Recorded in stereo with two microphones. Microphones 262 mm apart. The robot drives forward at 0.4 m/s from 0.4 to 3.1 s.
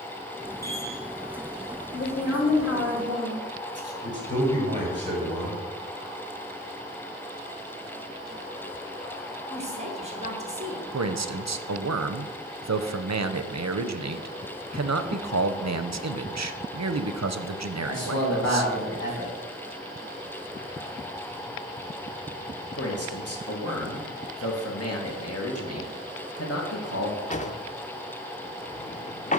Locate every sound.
0.6 s a chime: 10° left (ahead or behind), 1.6 m; by 1.0 s 15° left (ahead or behind), 1.4 m
1.9 s a woman speaking: 60° left (ahead or behind), 3 m; by 3.9 s 70° left (ahead or behind), 2.5 m
4.0 s a man speaking: 30° right (ahead or behind), 4 m
9.5 s a woman speaking: 25° right (ahead or behind), 1.6 m
10.9 s a man speaking: 90° right, 0.5 m
17.9 s a man speaking: 50° left (ahead or behind), 4 m
22.8 s a man speaking: 65° left (ahead or behind), 1.5 m
27.3 s a drawer: 30° left (ahead or behind), 0.5 m